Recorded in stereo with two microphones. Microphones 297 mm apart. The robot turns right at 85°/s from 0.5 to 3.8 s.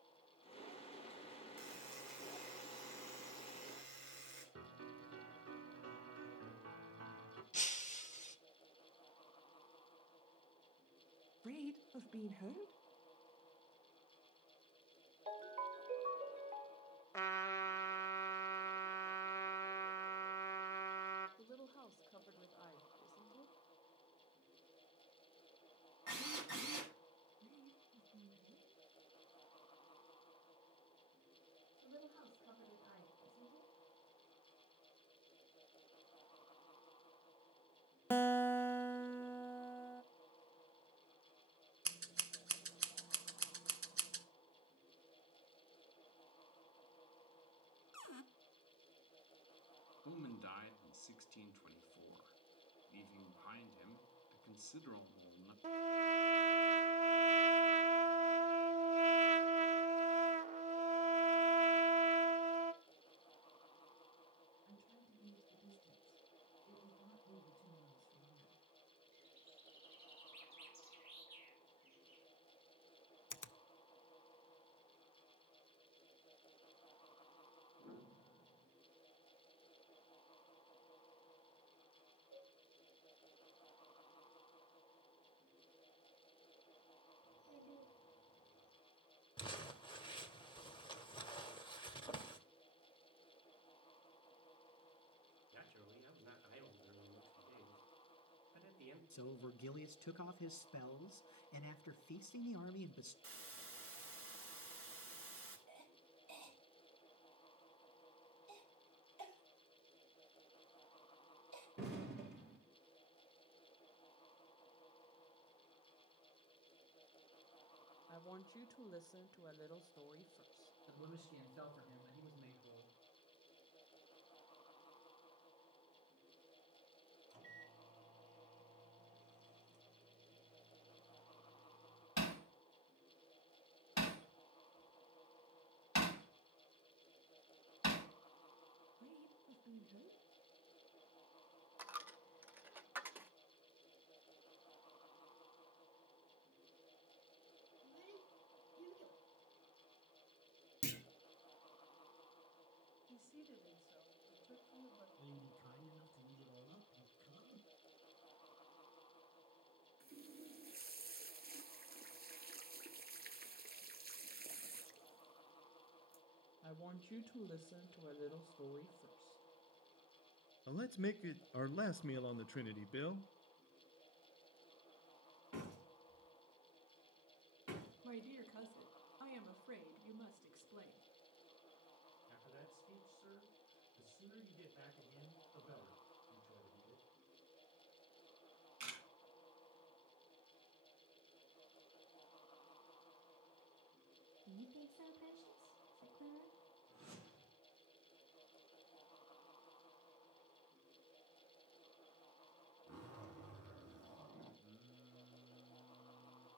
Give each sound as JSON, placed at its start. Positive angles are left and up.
{"t": 1.6, "sound": "a buzzer", "azimuth_deg": 135, "distance_m": 3.5}
{"t": 4.5, "sound": "a piano", "side_deg": -50, "distance_m": 1.1}
{"t": 7.5, "sound": "breaking glass", "side_deg": 25, "distance_m": 0.7}
{"t": 11.4, "sound": "a woman speaking", "side_deg": 0, "distance_m": 1.3}
{"t": 15.3, "sound": "a ringtone", "side_deg": -25, "distance_m": 1.4}
{"t": 17.1, "sound": "a trumpet", "side_deg": 10, "distance_m": 1.1}
{"t": 21.4, "sound": "a woman speaking", "side_deg": 10, "distance_m": 1.4}
{"t": 26.1, "sound": "a drill", "side_deg": -75, "distance_m": 6.5}
{"t": 27.4, "sound": "a woman speaking", "side_deg": -80, "distance_m": 9.0}
{"t": 31.8, "sound": "a woman speaking", "side_deg": -65, "distance_m": 6.0}
{"t": 38.1, "sound": "a guitar", "side_deg": 5, "distance_m": 0.5}
{"t": 41.9, "sound": "scissors", "side_deg": -45, "distance_m": 0.9}
{"t": 47.9, "sound": "a cupboard door", "side_deg": 55, "distance_m": 0.7}
{"t": 50.0, "sound": "a man speaking", "side_deg": 60, "distance_m": 1.3}
{"t": 55.6, "sound": "a trumpet", "side_deg": -20, "distance_m": 0.6}
{"t": 64.7, "sound": "a woman speaking", "side_deg": -40, "distance_m": 6.5}
{"t": 69.1, "sound": "a bird", "side_deg": -60, "distance_m": 3.5}
{"t": 73.3, "sound": "a finger snap", "side_deg": 75, "distance_m": 0.6}
{"t": 77.8, "sound": "a piano", "side_deg": -80, "distance_m": 7.0}
{"t": 82.3, "sound": "a cowbell", "side_deg": -60, "distance_m": 5.5}
{"t": 87.2, "sound": "a child speaking", "side_deg": -65, "distance_m": 9.5}
{"t": 89.4, "sound": "crumpling", "side_deg": 15, "distance_m": 1.3}
{"t": 95.5, "sound": "a man speaking", "side_deg": -60, "distance_m": 3.0}
{"t": 99.1, "sound": "a man speaking", "side_deg": 65, "distance_m": 0.8}
{"t": 103.2, "sound": "a hiss", "side_deg": -45, "distance_m": 3.5}
{"t": 105.7, "sound": "a cough", "side_deg": -65, "distance_m": 4.5}
{"t": 111.8, "sound": "an explosion", "side_deg": -35, "distance_m": 4.0}
{"t": 118.1, "sound": "a woman speaking", "side_deg": 10, "distance_m": 0.9}
{"t": 120.9, "sound": "a man speaking", "side_deg": -55, "distance_m": 3.5}
{"t": 127.3, "sound": "a microwave", "side_deg": -25, "distance_m": 1.5}
{"t": 132.2, "sound": "hammering", "side_deg": 60, "distance_m": 1.6}
{"t": 139.0, "sound": "a woman speaking", "side_deg": -50, "distance_m": 1.0}
{"t": 141.8, "sound": "a dropped coin", "side_deg": -5, "distance_m": 0.7}
{"t": 147.8, "sound": "a child speaking", "side_deg": -75, "distance_m": 8.0}
{"t": 150.8, "sound": "a clunk", "side_deg": 30, "distance_m": 1.2}
{"t": 153.1, "sound": "a woman speaking", "side_deg": -5, "distance_m": 2.5}
{"t": 155.2, "sound": "a man speaking", "side_deg": -40, "distance_m": 7.5}
{"t": 160.0, "sound": "a running tap", "side_deg": -30, "distance_m": 0.7}
{"t": 166.6, "sound": "a woman speaking", "side_deg": 15, "distance_m": 1.0}
{"t": 170.7, "sound": "a man speaking", "side_deg": 40, "distance_m": 0.6}
{"t": 175.5, "sound": "a door slam", "side_deg": -75, "distance_m": 8.5}
{"t": 178.0, "sound": "a woman speaking", "side_deg": -70, "distance_m": 2.0}
{"t": 182.3, "sound": "a man speaking", "side_deg": -65, "distance_m": 6.5}
{"t": 188.8, "sound": "a camera shutter", "side_deg": -75, "distance_m": 3.0}
{"t": 194.4, "sound": "a woman speaking", "side_deg": -75, "distance_m": 1.2}
{"t": 196.9, "sound": "a whoosh", "side_deg": -60, "distance_m": 3.5}
{"t": 202.9, "sound": "a zipper", "side_deg": -80, "distance_m": 3.5}
{"t": 204.6, "sound": "singing", "side_deg": -60, "distance_m": 2.0}